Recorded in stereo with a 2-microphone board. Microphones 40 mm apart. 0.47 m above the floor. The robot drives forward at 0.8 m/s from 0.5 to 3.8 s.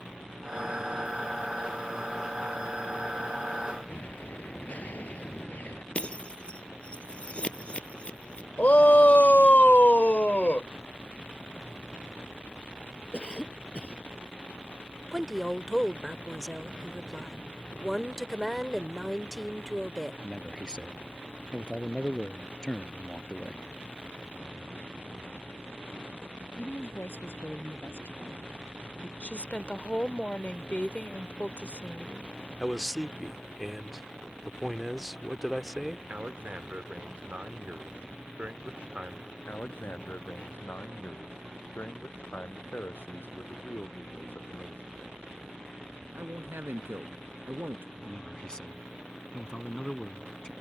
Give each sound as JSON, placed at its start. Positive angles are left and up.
{"t": 3.9, "sound": "an explosion", "side_deg": 40}
{"t": 6.0, "sound": "breaking glass", "side_deg": 30}
{"t": 8.6, "sound": "a shout", "side_deg": 45}
{"t": 13.1, "sound": "a cough", "side_deg": 30}
{"t": 15.1, "sound": "a woman speaking", "side_deg": -10}
{"t": 20.2, "sound": "a man speaking", "side_deg": 25}
{"t": 26.6, "sound": "a woman speaking", "side_deg": 75}
{"t": 29.2, "sound": "a woman speaking", "side_deg": 35}
{"t": 32.6, "sound": "a man speaking", "side_deg": -5}
{"t": 36.1, "sound": "a man speaking", "side_deg": -45}
{"t": 39.5, "sound": "a man speaking", "side_deg": 60}
{"t": 46.2, "sound": "a man speaking", "side_deg": -75}
{"t": 48.0, "sound": "a man speaking", "side_deg": 15}